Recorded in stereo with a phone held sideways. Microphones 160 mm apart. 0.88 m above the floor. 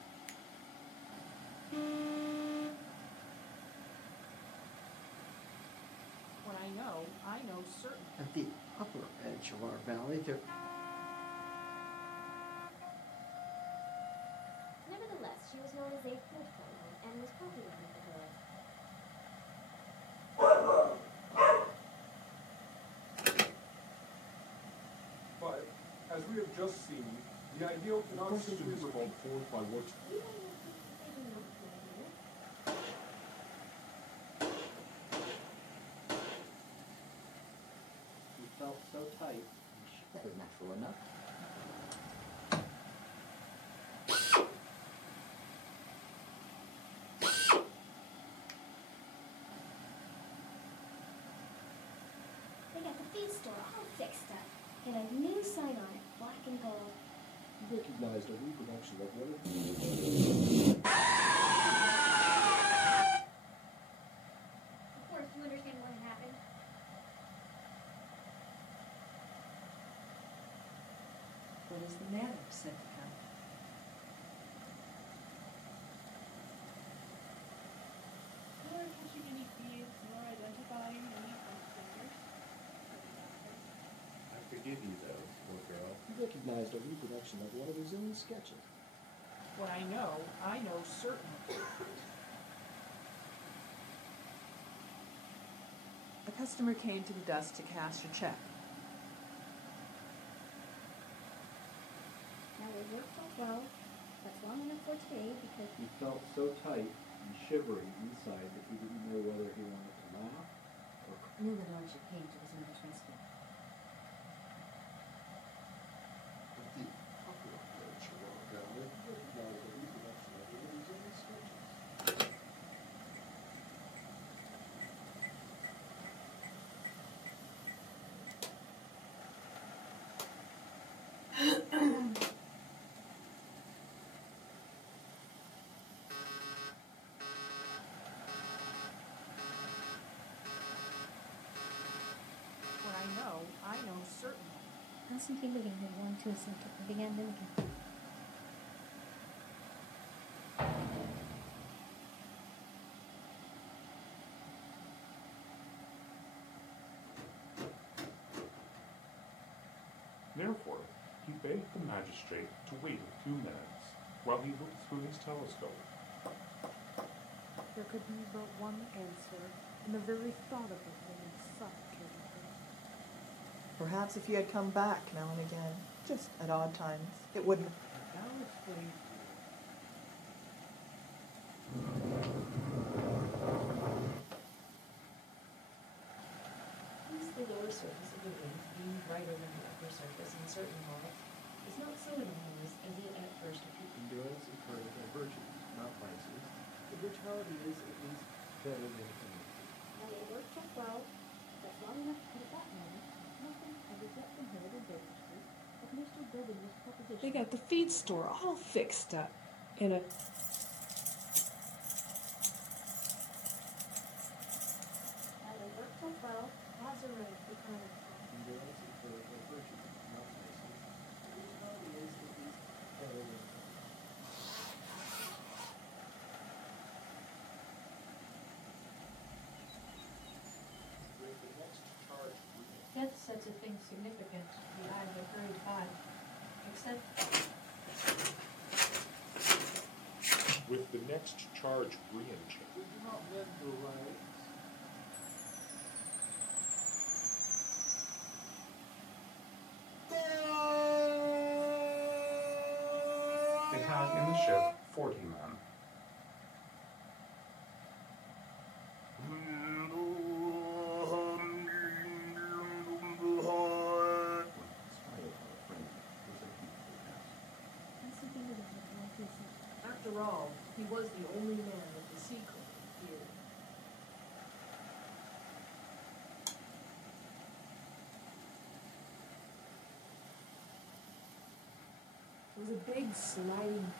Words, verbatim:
What I know, I know certain. At the upper edge of our valley, there. Nevertheless, she was known as a playfellow and was popular with the girls. But, as we have just seen, the ideal cannot simply be called forth by what... She felt so tight. That was natural enough. They got the feed store all fixed up. And a new sign on it, black and gold. You recognized a reproduction of one of the... Of course, you understand what happened. What is the matter? Said the Count. Nor catching any thieves, nor identifying any bystanders. I forgive you, though, poor girl. You recognized a reproduction of one of his own sketches. What I know, I know certainly. A customer came to the desk to cash a check. Now we worked out well. That's long enough for today because... He felt so tight and shivering inside that he didn't know whether he wanted to laugh or... I knew the lordship came to his mother's rescue. The upper edge of our valley recognized a reproduction of one of his own sketches. What I know, I know certainly. Constantly living here belonged to a center and began mimicking. Therefore, he begged the magistrate to wait a few minutes while he looked through his telescope. There could be but one answer, and the very thought of the thing suffocated her. Perhaps if he had come back now and again, just at odd times, it wouldn't have... Since the lower surface of the roof, being brighter than the upper surface in certain halls, is not so enormous as it at first appears. Endurance is part of their virtues, not vices. The brutality is at least better than anything. Now it worked out well. That's long enough to put it that moment. Nothing had yet been heard in Baker Street of Mister Bilbinger's proposition. They got the feed store all fixed up in a... Now it worked out well. Lazarus, the kind of... Endurance is part of their virtues, not vices. The brutality is at least better than anything. Death sets a thing significant to the eye of a hurried body, except... With the next charge re-engine. We do not mend the right. They had in the ship forty men. After all, he was the only man that the sea could fear. It was a big, sliding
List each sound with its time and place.
0.3 s a finger snap: 10° left (ahead or behind), 0.6 m
1.7 s an alarm: 40° left (ahead or behind), 2.5 m
6.4 s a woman speaking: 30° left (ahead or behind), 0.7 m
8.2 s a man speaking: 10° right (ahead or behind), 0.7 m
10.5 s a trumpet: 40° left (ahead or behind), 1.7 m
12.8 s a flute: 50° left (ahead or behind), 2 m
14.9 s a woman speaking: 25° left (ahead or behind), 1.1 m
20.4 s a shout: 50° left (ahead or behind), 1.1 m
23.2 s an alarm: 65° right (ahead or behind), 0.6 m
25.4 s a man speaking: 20° right (ahead or behind), 2.5 m
28.1 s a man speaking: 35° left (ahead or behind), 0.8 m
30.0 s a woman speaking: 50° left (ahead or behind), 1.9 m
32.7 s a gunshot: 20° right (ahead or behind), 2 m
38.4 s a man speaking: 35° left (ahead or behind), 1.9 m
40.1 s a man speaking: 30° right (ahead or behind), 1.0 m
41.5 s a sliding door: 25° left (ahead or behind), 0.6 m
44.1 s a drill: 75° right (ahead or behind), 1.2 m
48.5 s a finger snap: 20° left (ahead or behind), 0.7 m
52.7 s a woman speaking: 35° left (ahead or behind), 1.5 m
57.6 s a man speaking: 40° left (ahead or behind), 1.3 m
59.5 s tape being pulled: 40° right (ahead or behind), 0.6 m
60.8 s a scream: 10° right (ahead or behind), 0.8 m
65.0 s a woman speaking: 65° left (ahead or behind), 1.6 m
71.7 s a woman speaking: 20° right (ahead or behind), 1.4 m
78.6 s a woman speaking: 35° right (ahead or behind), 1.1 m
84.3 s a man speaking: 55° right (ahead or behind), 1.2 m
86.1 s a man speaking: 40° right (ahead or behind), 0.7 m
89.6 s a woman speaking: 45° left (ahead or behind), 1.1 m
91.5 s a cough: 40° right (ahead or behind), 0.7 m
96.3 s a woman speaking: 15° right (ahead or behind), 0.5 m
102.6 s a woman speaking: 50° left (ahead or behind), 1.0 m
105.8 s a man speaking: 55° left (ahead or behind), 1.1 m
111.4 s a woman speaking: 60° right (ahead or behind), 0.9 m
116.5 s a man speaking: 25° left (ahead or behind), 2 m
119.0 s a man speaking: 40° left (ahead or behind), 1.4 m
122.0 s an alarm: 30° right (ahead or behind), 0.5 m
128.4 s a drawer: 40° left (ahead or behind), 1.0 m
131.3 s throat clearing: 50° right (ahead or behind), 1.6 m
136.1 s an alarm clock: 80° right, 1.0 m
142.8 s a woman speaking: 20° right (ahead or behind), 0.7 m
145.1 s a woman speaking: 55° right (ahead or behind), 0.5 m
147.6 s a thud: centre (ahead or behind), 1.7 m
150.6 s an explosion: 35° right (ahead or behind), 1.8 m
157.1 s a rattle: 20° right (ahead or behind), 2.5 m
160.3 s a man speaking: 35° left (ahead or behind), 0.8 m
166.2 s tapping: 55° left (ahead or behind), 1.3 m
167.8 s a woman speaking: 15° right (ahead or behind), 0.6 m
173.8 s a woman speaking: 20° right (ahead or behind), 0.6 m
177.8 s a man speaking: 45° left (ahead or behind), 0.7 m
181.7 s snoring: 15° right (ahead or behind), 1.3 m
184.3 s a microwave: 10° right (ahead or behind), 0.5 m
187.1 s a woman speaking: 40° left (ahead or behind), 2.5 m
193.9 s a man speaking: centre (ahead or behind), 0.8 m
200.0 s a woman speaking: 25° right (ahead or behind), 2 m
202.3 s a woman speaking: 35° left (ahead or behind), 0.6 m
207.2 s a woman speaking: 40° left (ahead or behind), 0.6 m
210.1 s keys jangling: 50° right (ahead or behind), 0.6 m
215.4 s a woman speaking: 25° left (ahead or behind), 2 m
216.8 s a woman speaking: 5° right (ahead or behind), 1.5 m
218.3 s a man speaking: 45° right (ahead or behind), 1.9 m
224.2 s a zipper: 30° right (ahead or behind), 1.8 m
229.0 s a bird: 40° left (ahead or behind), 1.0 m
231.2 s a man speaking: 30° right (ahead or behind), 1.4 m
232.9 s a woman speaking: 40° left (ahead or behind), 2.5 m
237.2 s scissors: 65° left (ahead or behind), 0.8 m
240.7 s a man speaking: 55° left (ahead or behind), 0.6 m
242.7 s a man speaking: 30° left (ahead or behind), 2 m
245.1 s a chime: 25° right (ahead or behind), 1.4 m
250.1 s a shout: 20° right (ahead or behind), 1.4 m
253.7 s a man speaking: 5° right (ahead or behind), 2 m
259.2 s singing: 20° right (ahead or behind), 0.5 m
264.5 s a man speaking: 10° right (ahead or behind), 1.3 m
268.0 s a woman speaking: 40° left (ahead or behind), 0.5 m
269.8 s a woman speaking: 20° right (ahead or behind), 1.6 m
276.5 s chewing: 15° right (ahead or behind), 0.8 m
282.6 s a woman speaking: 65° right (ahead or behind), 1.3 m